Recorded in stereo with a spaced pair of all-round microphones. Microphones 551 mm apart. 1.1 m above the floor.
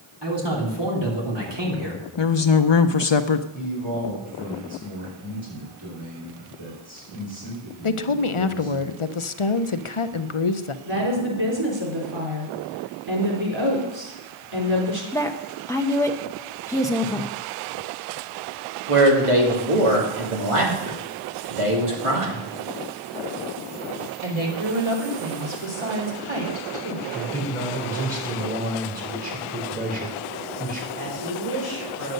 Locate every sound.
0.2 s a man speaking: 45° right (ahead or behind), 3.5 m
2.2 s a woman speaking: 50° left (ahead or behind), 0.5 m
3.5 s a man speaking: 50° right (ahead or behind), 4.5 m
7.8 s a woman speaking: 60° left (ahead or behind), 0.7 m
10.8 s a woman speaking: 50° right (ahead or behind), 4 m
15.1 s a woman speaking: 5° left (ahead or behind), 0.9 m
18.9 s a man speaking: 65° right (ahead or behind), 2.5 m
24.2 s a woman speaking: 85° right, 3.5 m
27.1 s a man speaking: 15° right (ahead or behind), 3.5 m
30.9 s a woman speaking: 40° right (ahead or behind), 5.5 m